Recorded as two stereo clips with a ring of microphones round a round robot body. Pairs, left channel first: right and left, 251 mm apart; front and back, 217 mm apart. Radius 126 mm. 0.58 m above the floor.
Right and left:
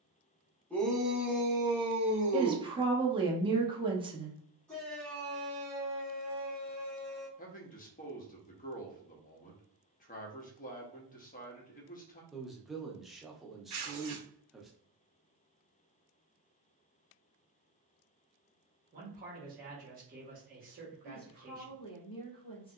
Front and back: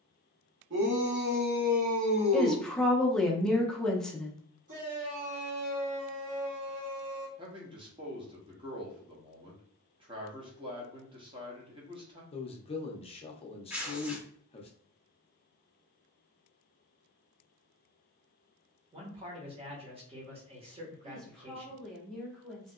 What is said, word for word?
It is Ooh! probably a mere coincidence. Having disposed of the girl for the moment, Travers Gladwin decided it was time. Those villains Shuffle and Screw have. One part of his address gave us a certain It is gratification. probably a mere coincidence.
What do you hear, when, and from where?
0.7 s a shout: 175° right, 1.2 m; by 2.6 s 120° left, 1.1 m
2.3 s a woman speaking: 80° left, 0.7 m
4.7 s a shout: 175° right, 1.3 m
7.4 s a man speaking: 125° right, 0.8 m
12.3 s a man speaking: straight ahead, 0.7 m
13.7 s tearing paper: 95° left, 1.1 m
18.9 s a man speaking: 130° left, 1.5 m
21.0 s a woman speaking: 85° right, 1.1 m